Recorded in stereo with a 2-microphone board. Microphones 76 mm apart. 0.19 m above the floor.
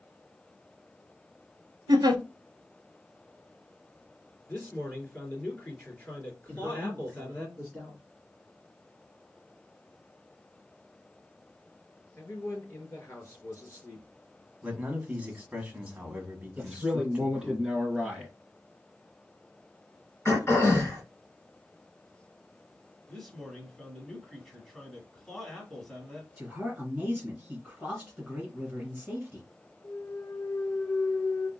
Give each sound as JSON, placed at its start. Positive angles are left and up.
{"t": 1.9, "sound": "a giggle", "side_deg": -70, "distance_m": 0.9}
{"t": 4.5, "sound": "a man speaking", "side_deg": 20, "distance_m": 2.5}
{"t": 6.5, "sound": "a man speaking", "side_deg": 10, "distance_m": 1.9}
{"t": 12.2, "sound": "a man speaking", "side_deg": 40, "distance_m": 3.0}
{"t": 14.6, "sound": "a man speaking", "side_deg": -20, "distance_m": 1.3}
{"t": 16.6, "sound": "a man speaking", "side_deg": -5, "distance_m": 2.5}
{"t": 20.2, "sound": "throat clearing", "side_deg": 35, "distance_m": 3.0}
{"t": 23.1, "sound": "a man speaking", "side_deg": 5, "distance_m": 1.7}
{"t": 26.4, "sound": "a man speaking", "side_deg": -5, "distance_m": 1.9}
{"t": 29.8, "sound": "a clunk", "side_deg": 40, "distance_m": 0.8}